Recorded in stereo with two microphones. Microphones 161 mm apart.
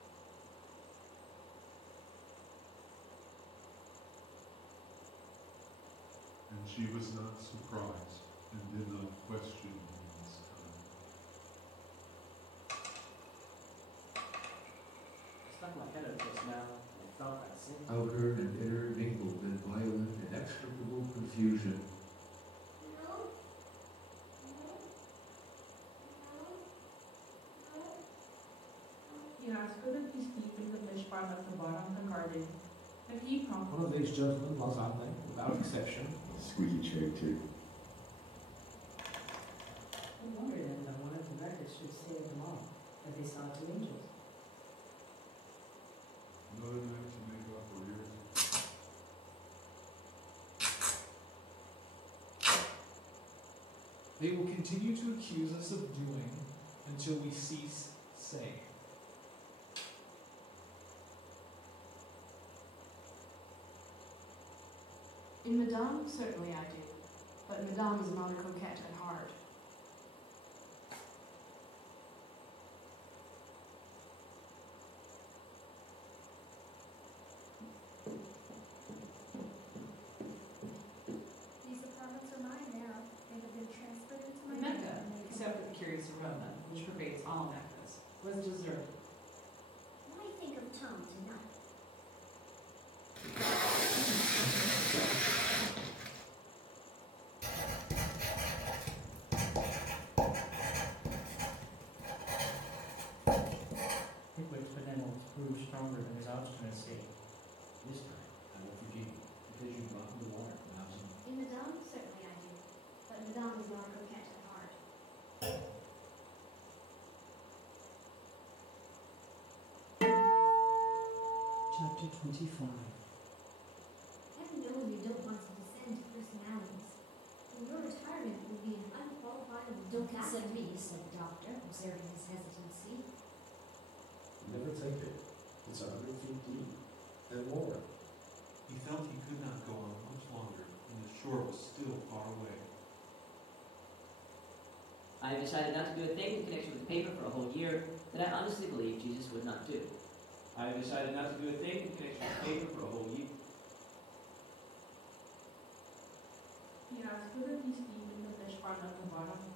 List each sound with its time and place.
6.5 s a man speaking: 25° right (ahead or behind), 2.0 m
12.7 s a dropped coin: 50° left (ahead or behind), 0.8 m
15.4 s a man speaking: 30° left (ahead or behind), 1.9 m
17.9 s a man speaking: 30° left (ahead or behind), 1.9 m
22.8 s a child speaking: 25° right (ahead or behind), 1.6 m
29.4 s a woman speaking: 25° left (ahead or behind), 1.5 m
33.7 s a man speaking: 35° right (ahead or behind), 1.8 m
35.5 s a squeak: 50° left (ahead or behind), 0.7 m
40.2 s a man speaking: 30° left (ahead or behind), 1.5 m
46.5 s a man speaking: 40° right (ahead or behind), 2 m
48.4 s tearing paper: 5° right (ahead or behind), 0.7 m
54.2 s a man speaking: 35° right (ahead or behind), 2 m
59.8 s a snare drum: 30° left (ahead or behind), 1.5 m
65.4 s a woman speaking: 25° left (ahead or behind), 1.3 m
70.9 s a drawer: 35° left (ahead or behind), 0.8 m
77.6 s running footsteps: 15° left (ahead or behind), 1.9 m; by 81.2 s 75° right (ahead or behind), 1.5 m
81.6 s a woman speaking: centre (ahead or behind), 1.4 m
84.5 s a woman speaking: 5° right (ahead or behind), 2 m
90.1 s a woman speaking: 15° left (ahead or behind), 1.5 m
93.2 s tape being pulled: 10° left (ahead or behind), 0.7 m
97.4 s writing: 65° right (ahead or behind), 0.9 m
104.3 s a man speaking: 15° left (ahead or behind), 0.9 m
107.8 s a man speaking: 35° right (ahead or behind), 2 m
111.2 s a woman speaking: 5° left (ahead or behind), 1.5 m
115.4 s a clunk: 15° right (ahead or behind), 2 m
120.0 s a guitar: 45° left (ahead or behind), 0.6 m
121.7 s a woman speaking: 45° right (ahead or behind), 2.0 m
124.4 s a woman speaking: 50° left (ahead or behind), 1.4 m
129.9 s a woman speaking: 60° right (ahead or behind), 2 m
134.4 s a man speaking: 25° left (ahead or behind), 1.1 m
138.7 s a man speaking: 30° right (ahead or behind), 1.3 m
145.2 s a man speaking: 35° left (ahead or behind), 1.4 m
150.6 s a man speaking: 30° right (ahead or behind), 1.3 m
152.2 s whispering: 30° right (ahead or behind), 1.1 m
156.9 s a woman speaking: 30° left (ahead or behind), 2 m